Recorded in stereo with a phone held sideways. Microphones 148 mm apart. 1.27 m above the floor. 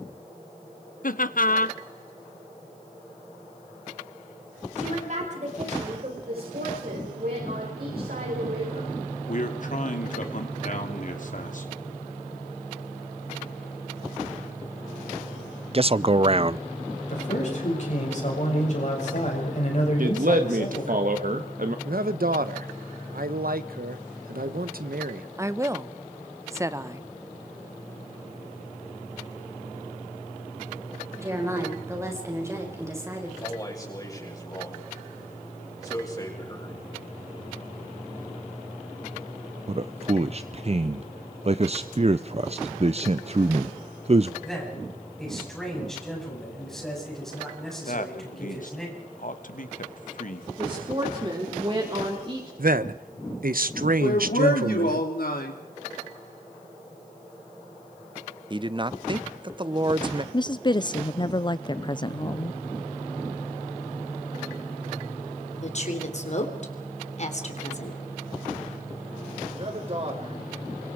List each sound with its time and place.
1.0 s laughter: 65° left (ahead or behind), 0.8 m
4.8 s a woman speaking: 50° right (ahead or behind), 5 m
6.3 s a woman speaking: 85° right, 5.5 m
9.3 s a man speaking: 60° left (ahead or behind), 3 m
15.7 s a man speaking: 40° right (ahead or behind), 0.5 m
17.1 s a man speaking: 50° left (ahead or behind), 7 m
20.0 s a man speaking: 65° right (ahead or behind), 1.5 m
21.9 s a man speaking: 80° right, 1.2 m
25.4 s a woman speaking: 20° right (ahead or behind), 0.8 m
31.2 s a woman speaking: 20° right (ahead or behind), 5 m
33.4 s a man speaking: 25° left (ahead or behind), 8 m
39.7 s a man speaking: 45° right (ahead or behind), 0.5 m
44.4 s a man speaking: centre (ahead or behind), 8 m
47.9 s a man speaking: 60° left (ahead or behind), 1.6 m
50.6 s a woman speaking: 35° right (ahead or behind), 3.5 m
52.6 s a man speaking: 70° right (ahead or behind), 1.0 m
54.0 s a man speaking: 80° left, 3.5 m
58.5 s a man speaking: 30° right (ahead or behind), 0.7 m
60.3 s a woman speaking: 30° left (ahead or behind), 0.5 m
65.5 s a woman speaking: 50° left (ahead or behind), 3.5 m
69.5 s a man speaking: 45° right (ahead or behind), 5.5 m